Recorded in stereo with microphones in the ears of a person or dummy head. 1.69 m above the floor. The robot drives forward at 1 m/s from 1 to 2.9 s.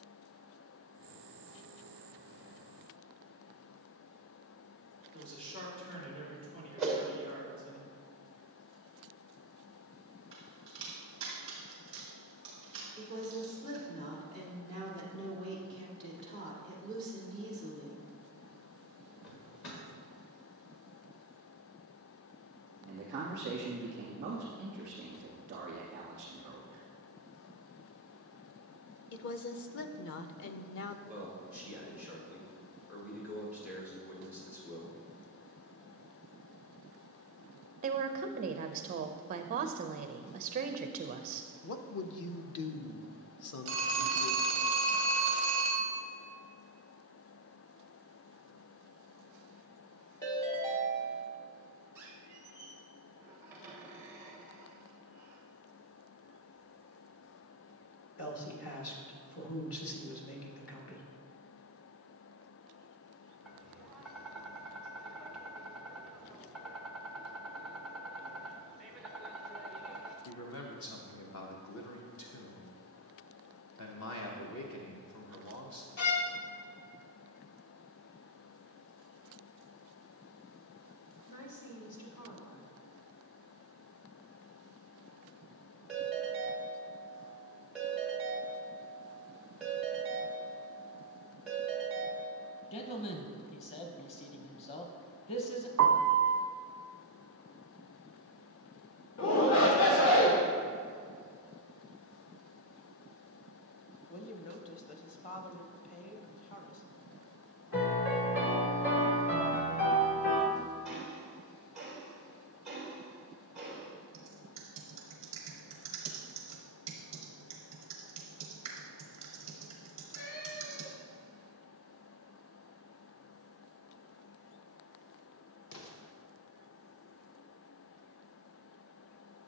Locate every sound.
5.1 s a man speaking: 55° left (ahead or behind), 3 m
6.8 s a whoosh: centre (ahead or behind), 1.3 m
10.3 s a crack: 20° right (ahead or behind), 2 m
13.0 s a woman speaking: 40° left (ahead or behind), 2.0 m
19.2 s a drawer: 55° left (ahead or behind), 1.7 m
22.9 s a man speaking: 45° right (ahead or behind), 2.5 m
29.1 s a woman speaking: 55° left (ahead or behind), 0.6 m
31.1 s a man speaking: 90° left, 2.5 m
37.8 s a woman speaking: 30° right (ahead or behind), 0.6 m
41.6 s a man speaking: 75° left (ahead or behind), 0.7 m
43.6 s a phone ringing: 25° right (ahead or behind), 1.0 m
50.2 s a ringtone: 20° left (ahead or behind), 1.2 m
52.0 s a squeak: 10° right (ahead or behind), 1.2 m
58.2 s a man speaking: 75° left (ahead or behind), 1.6 m
63.5 s tapping: 5° left (ahead or behind), 0.8 m
70.2 s a man speaking: 80° left, 0.8 m
76.0 s a violin: 85° left, 0.7 m
81.2 s a woman speaking: 85° left, 1.7 m
85.9 s a ringtone: 5° left (ahead or behind), 1.8 m
92.7 s a man speaking: 30° left (ahead or behind), 0.8 m
95.8 s a piano: 55° right (ahead or behind), 0.7 m
99.2 s a shout: 70° left (ahead or behind), 1.0 m
104.1 s a woman speaking: 40° left (ahead or behind), 1.0 m
107.7 s a piano: 90° left, 2.5 m
110.8 s ticking: 5° left (ahead or behind), 3 m
114.1 s typing on a keyboard: 25° right (ahead or behind), 1.1 m
119.8 s a cat meowing: 35° left (ahead or behind), 2.5 m
125.7 s an explosion: 85° left, 0.8 m